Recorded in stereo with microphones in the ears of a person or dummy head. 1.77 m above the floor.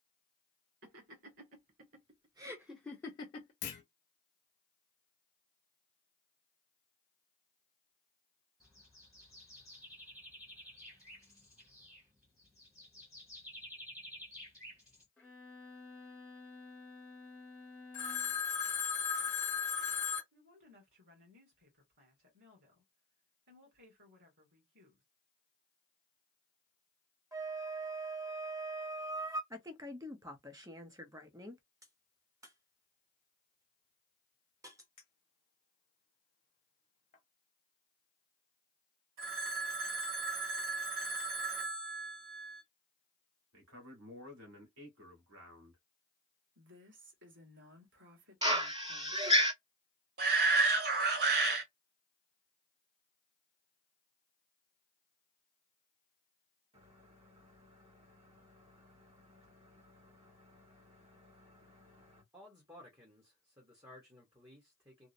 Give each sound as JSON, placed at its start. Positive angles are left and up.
{"t": 0.8, "sound": "laughter", "side_deg": -65, "distance_m": 1.6}
{"t": 3.6, "sound": "a clunk", "side_deg": 50, "distance_m": 1.0}
{"t": 8.6, "sound": "a bird", "side_deg": -10, "distance_m": 1.0}
{"t": 15.2, "sound": "a violin", "side_deg": 5, "distance_m": 0.5}
{"t": 17.9, "sound": "a phone ringing", "side_deg": 50, "distance_m": 1.1}
{"t": 20.3, "sound": "a woman speaking", "side_deg": -55, "distance_m": 1.0}
{"t": 27.3, "sound": "a flute", "side_deg": -15, "distance_m": 0.8}
{"t": 29.5, "sound": "a woman speaking", "side_deg": -20, "distance_m": 0.6}
{"t": 31.8, "sound": "a crack", "side_deg": -20, "distance_m": 0.6}
{"t": 35.0, "sound": "a clink", "side_deg": 40, "distance_m": 0.8}
{"t": 39.2, "sound": "a phone ringing", "side_deg": -55, "distance_m": 1.4}
{"t": 43.5, "sound": "a man speaking", "side_deg": -70, "distance_m": 1.4}
{"t": 46.5, "sound": "a woman speaking", "side_deg": -65, "distance_m": 1.2}
{"t": 48.4, "sound": "a drill", "side_deg": -20, "distance_m": 0.7}
{"t": 50.2, "sound": "a shout", "side_deg": -50, "distance_m": 0.7}
{"t": 56.7, "sound": "a microwave", "side_deg": -35, "distance_m": 1.4}
{"t": 62.3, "sound": "a man speaking", "side_deg": -25, "distance_m": 1.0}